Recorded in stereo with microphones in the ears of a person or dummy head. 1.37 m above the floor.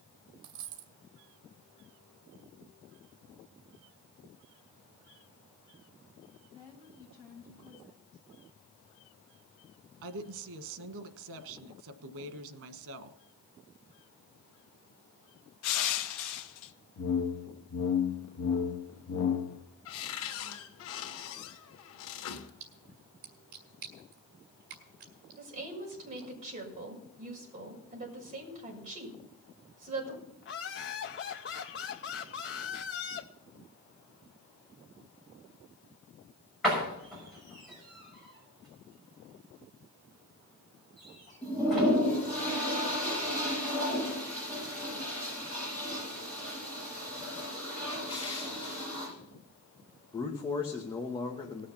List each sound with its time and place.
0.4 s a dropped coin: 55° right (ahead or behind), 1.2 m
6.5 s a woman speaking: 10° left (ahead or behind), 9 m
10.0 s a woman speaking: 75° right (ahead or behind), 1.2 m
15.6 s crushing: 75° left (ahead or behind), 0.8 m
17.0 s a whoosh: 55° left (ahead or behind), 0.9 m
19.9 s a cupboard door: 75° left (ahead or behind), 1.6 m
22.6 s a splash: 60° right (ahead or behind), 1.7 m
25.4 s a woman speaking: 20° right (ahead or behind), 5.5 m
30.4 s laughter: 50° left (ahead or behind), 0.6 m
36.6 s a door slam: 5° left (ahead or behind), 6.5 m
41.4 s a toilet flushing: 10° left (ahead or behind), 9 m
48.1 s crushing: 25° left (ahead or behind), 2.5 m
50.1 s a man speaking: 25° left (ahead or behind), 1.3 m